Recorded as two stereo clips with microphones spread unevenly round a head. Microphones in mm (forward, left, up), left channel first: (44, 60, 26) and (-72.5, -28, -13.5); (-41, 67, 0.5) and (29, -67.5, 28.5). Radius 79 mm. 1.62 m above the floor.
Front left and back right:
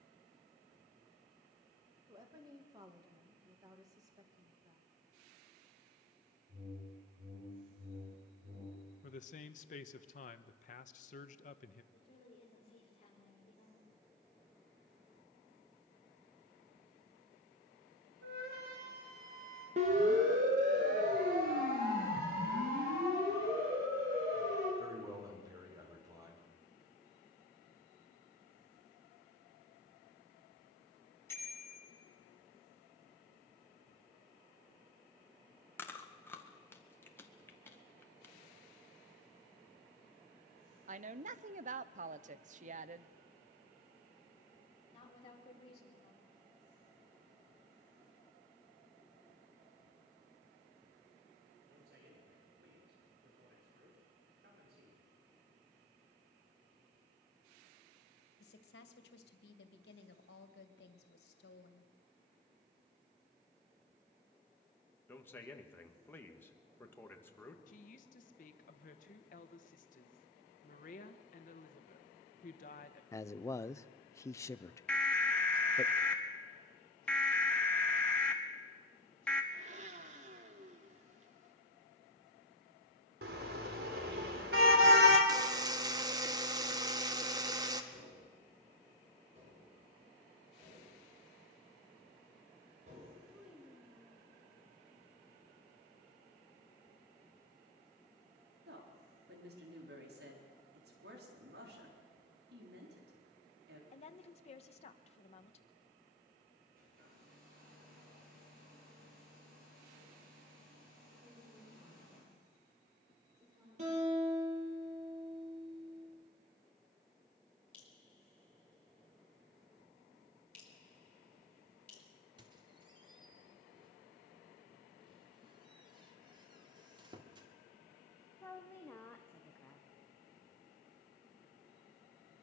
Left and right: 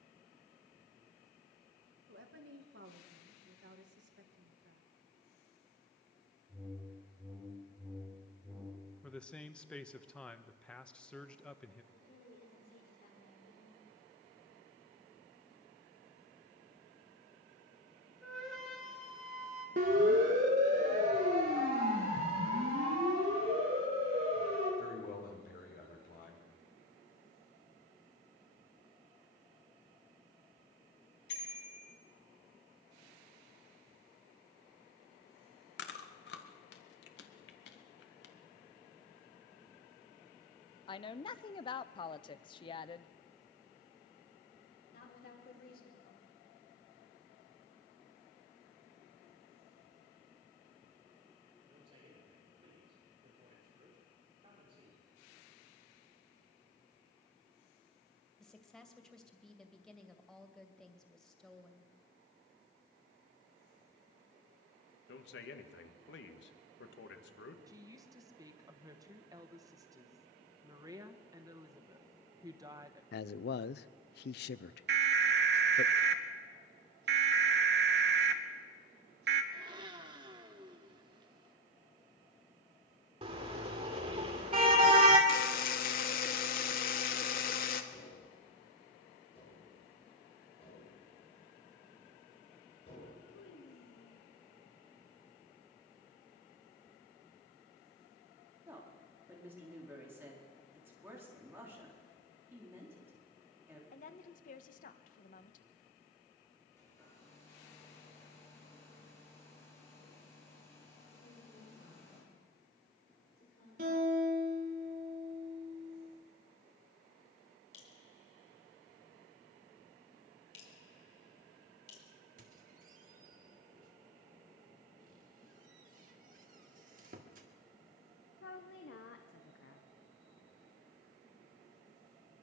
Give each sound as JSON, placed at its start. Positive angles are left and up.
{"t": 2.1, "sound": "a woman speaking", "azimuth_deg": -75, "distance_m": 2.0}
{"t": 6.5, "sound": "a whoosh", "azimuth_deg": -150, "distance_m": 6.0}
{"t": 9.0, "sound": "a man speaking", "azimuth_deg": 30, "distance_m": 1.1}
{"t": 11.9, "sound": "a woman speaking", "azimuth_deg": 80, "distance_m": 5.5}
{"t": 18.2, "sound": "a flute", "azimuth_deg": -150, "distance_m": 4.0}
{"t": 19.8, "sound": "a siren", "azimuth_deg": -100, "distance_m": 2.5}
{"t": 24.8, "sound": "a man speaking", "azimuth_deg": 150, "distance_m": 5.5}
{"t": 31.3, "sound": "a bicycle bell", "azimuth_deg": 105, "distance_m": 9.0}
{"t": 35.8, "sound": "chewing", "azimuth_deg": 110, "distance_m": 1.8}
{"t": 40.9, "sound": "a woman speaking", "azimuth_deg": 180, "distance_m": 0.7}
{"t": 44.9, "sound": "a woman speaking", "azimuth_deg": 85, "distance_m": 5.0}
{"t": 51.7, "sound": "a man speaking", "azimuth_deg": -120, "distance_m": 6.0}
{"t": 58.4, "sound": "a woman speaking", "azimuth_deg": 30, "distance_m": 2.0}
{"t": 65.1, "sound": "a man speaking", "azimuth_deg": 110, "distance_m": 2.0}
{"t": 67.7, "sound": "a woman speaking", "azimuth_deg": 5, "distance_m": 1.4}
{"t": 73.1, "sound": "a man speaking", "azimuth_deg": 110, "distance_m": 0.8}
{"t": 74.9, "sound": "an alarm", "azimuth_deg": -55, "distance_m": 1.5}
{"t": 79.5, "sound": "a blender", "azimuth_deg": -100, "distance_m": 1.5}
{"t": 83.2, "sound": "a car horn", "azimuth_deg": -115, "distance_m": 3.0}
{"t": 85.3, "sound": "a buzzer", "azimuth_deg": 145, "distance_m": 1.5}
{"t": 87.9, "sound": "tapping", "azimuth_deg": 170, "distance_m": 9.5}
{"t": 93.3, "sound": "a child speaking", "azimuth_deg": 130, "distance_m": 1.9}
{"t": 98.7, "sound": "a woman speaking", "azimuth_deg": -140, "distance_m": 4.5}
{"t": 103.9, "sound": "a woman speaking", "azimuth_deg": 75, "distance_m": 1.5}
{"t": 106.8, "sound": "a hair dryer", "azimuth_deg": -170, "distance_m": 9.5}
{"t": 111.2, "sound": "a woman speaking", "azimuth_deg": 150, "distance_m": 7.0}
{"t": 113.8, "sound": "a guitar", "azimuth_deg": -95, "distance_m": 8.0}
{"t": 117.7, "sound": "dripping", "azimuth_deg": 115, "distance_m": 4.5}
{"t": 122.4, "sound": "a squeak", "azimuth_deg": -75, "distance_m": 1.9}
{"t": 128.4, "sound": "a woman speaking", "azimuth_deg": 110, "distance_m": 1.2}